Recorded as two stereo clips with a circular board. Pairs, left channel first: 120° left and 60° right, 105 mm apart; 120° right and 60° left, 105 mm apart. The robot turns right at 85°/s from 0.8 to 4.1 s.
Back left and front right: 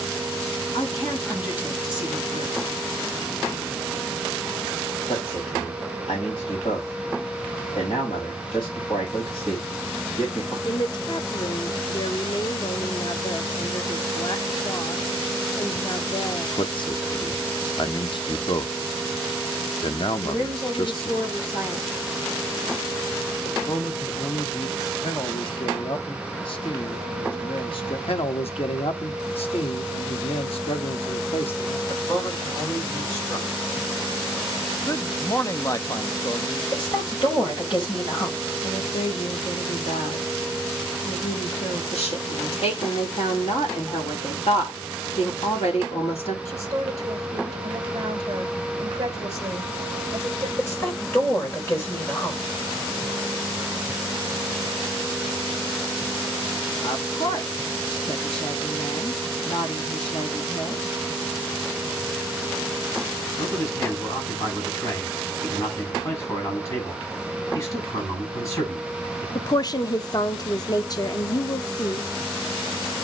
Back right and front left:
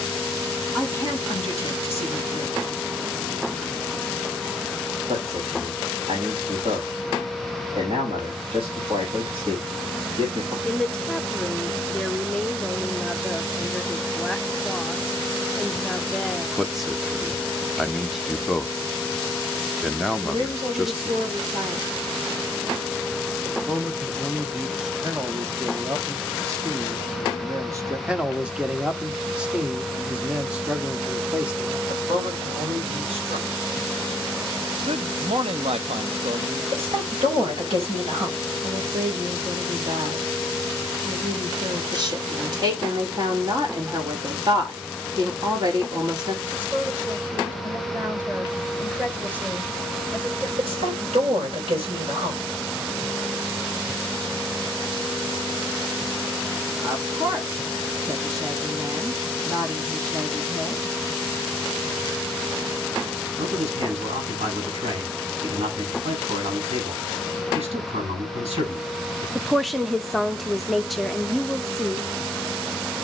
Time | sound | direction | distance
0.7 | a woman speaking | 160° left | 6.5 m
5.1 | a man speaking | 85° left | 6 m
10.7 | a woman speaking | 160° left | 0.7 m
16.6 | a man speaking | 150° left | 0.7 m
20.2 | a woman speaking | 75° left | 4.5 m
23.4 | a man speaking | 145° left | 0.9 m
25.0 | a man speaking | 115° left | 1.5 m
28.1 | a man speaking | 140° left | 1.3 m
31.9 | a man speaking | 65° left | 5.5 m
34.9 | a man speaking | 65° left | 0.7 m
36.7 | a woman speaking | 80° left | 6 m
38.6 | a woman speaking | 105° left | 3.5 m
41.9 | a woman speaking | 105° left | 4 m
46.5 | a woman speaking | 10° right | 2 m
50.6 | a woman speaking | 55° left | 4.5 m
56.8 | a woman speaking | 105° left | 1.3 m
63.4 | a man speaking | 65° left | 7.5 m
69.3 | a woman speaking | 150° left | 0.7 m